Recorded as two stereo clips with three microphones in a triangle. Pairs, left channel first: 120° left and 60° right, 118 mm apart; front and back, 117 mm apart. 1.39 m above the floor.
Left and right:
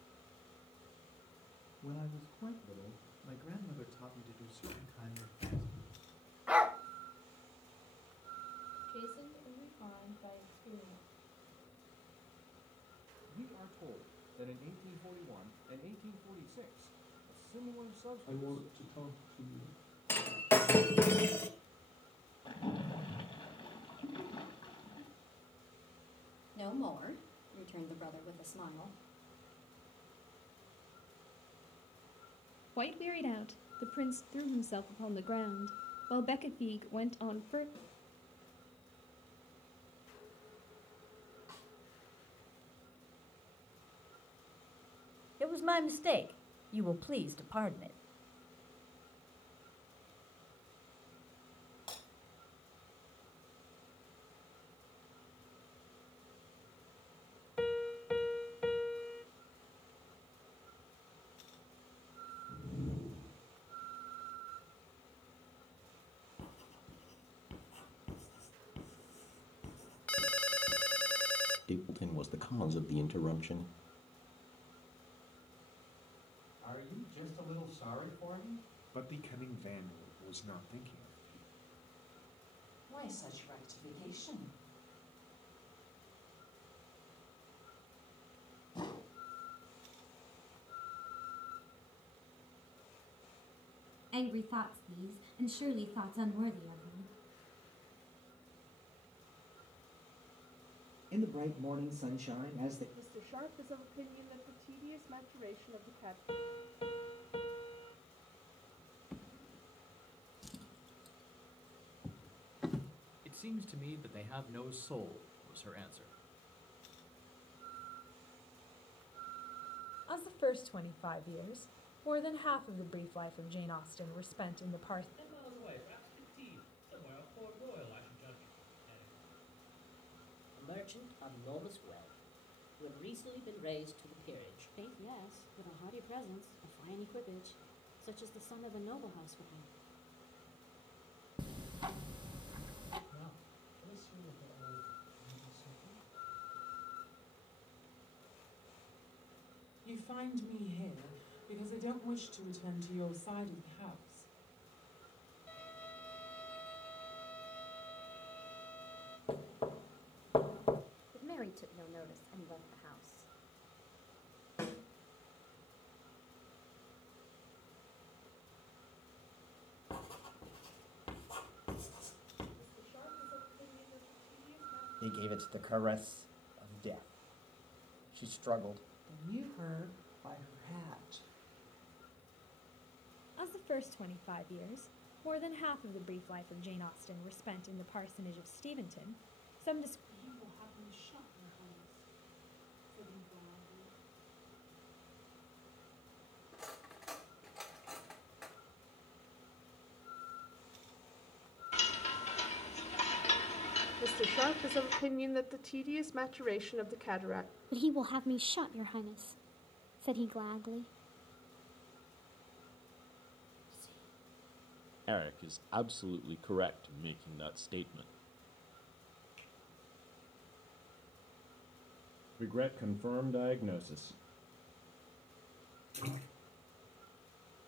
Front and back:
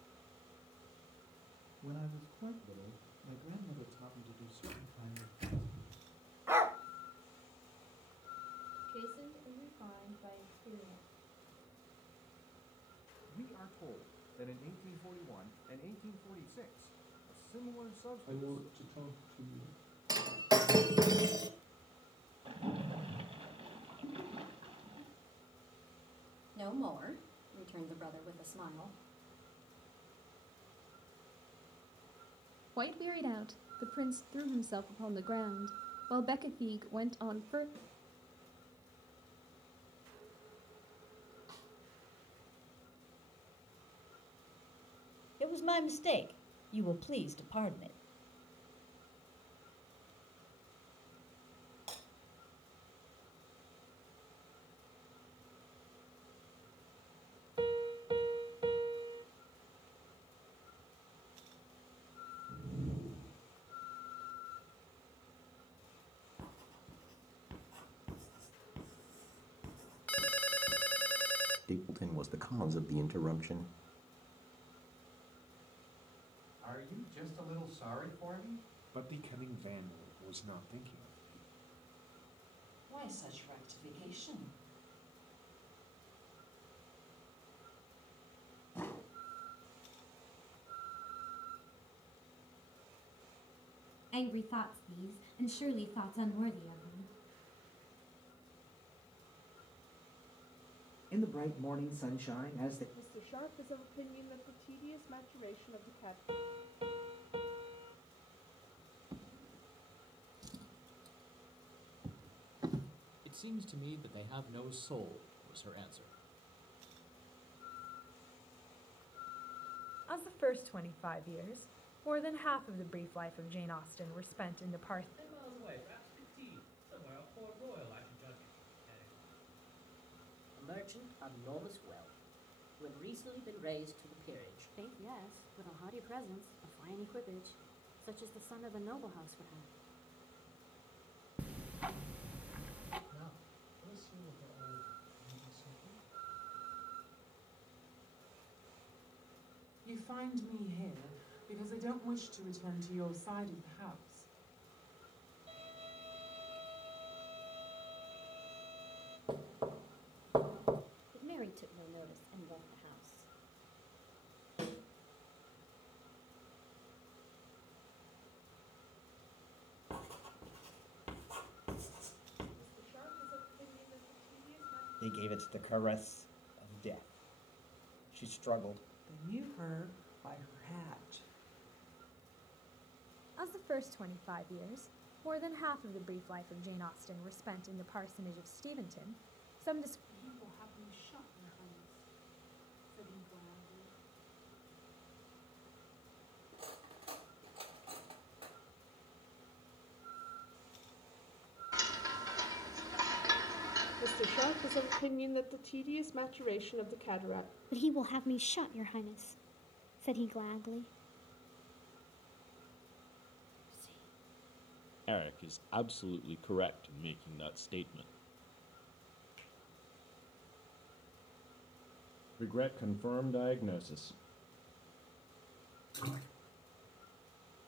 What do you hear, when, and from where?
1.8 s a man speaking: 145° left, 1.8 m; by 5.6 s 140° right, 4 m
4.6 s tearing paper: 145° left, 8 m
6.5 s a dog barking: 130° right, 1.3 m
8.9 s a woman speaking: 150° left, 5.5 m
13.3 s a man speaking: 75° right, 1.5 m
18.3 s a woman speaking: 160° left, 2.5 m
20.1 s breaking glass: 170° left, 1.6 m
22.4 s a splash: 155° left, 2.5 m
26.6 s a woman speaking: 140° left, 3.5 m
32.8 s a woman speaking: 130° left, 1.0 m
37.8 s a snare drum: 150° left, 5 m
41.5 s a snare drum: 125° right, 3 m
45.4 s a woman speaking: 15° left, 0.9 m
51.9 s breaking glass: 160° left, 5.5 m
57.6 s a piano: 160° right, 0.8 m
62.5 s a whoosh: 155° left, 5.5 m
66.4 s writing: 120° left, 5.5 m
70.1 s a ringtone: 55° left, 0.8 m
71.7 s a man speaking: 115° left, 1.0 m
76.6 s a man speaking: 140° left, 9.5 m
78.9 s a man speaking: 145° left, 1.7 m
82.9 s a woman speaking: 170° left, 5.5 m
88.8 s a whoosh: 70° left, 1.2 m
94.1 s a woman speaking: 35° right, 1.9 m
101.1 s a man speaking: 75° right, 1.9 m
103.0 s a woman speaking: 40° right, 1.1 m
106.3 s a piano: 150° left, 1.3 m
109.1 s a drawer: 150° right, 0.9 m
113.2 s a man speaking: 135° right, 1.4 m
120.1 s a woman speaking: 75° left, 1.1 m
125.2 s a man speaking: 115° left, 6 m
130.6 s a man speaking: 120° left, 2 m
134.8 s a woman speaking: 105° left, 1.4 m
141.4 s ticking: 105° right, 1.4 m
143.1 s a man speaking: 130° left, 8 m
149.8 s a woman speaking: 120° left, 3 m
155.5 s a violin: 165° right, 2.5 m
159.3 s knocking: 145° left, 1.0 m
161.1 s a woman speaking: 175° right, 1.4 m
164.6 s a snare drum: 175° right, 4 m
169.9 s writing: 155° left, 4.5 m
172.6 s a woman speaking: 145° left, 8 m
175.0 s a man speaking: 15° right, 1.2 m
179.1 s a woman speaking: 110° right, 2.5 m
183.4 s a woman speaking: 120° left, 0.7 m
190.1 s a woman speaking: 75° right, 5 m
196.5 s cutlery clinking: 145° right, 2.5 m
201.7 s a chime: 120° left, 1.8 m
204.0 s a woman speaking: 25° left, 0.7 m
207.7 s a woman speaking: 15° right, 0.5 m
213.7 s whispering: 175° left, 2 m
215.1 s a man speaking: 20° right, 0.5 m
219.4 s a finger snap: 125° left, 8.5 m
222.4 s a man speaking: 45° right, 0.9 m
225.9 s a splash: 50° right, 4.5 m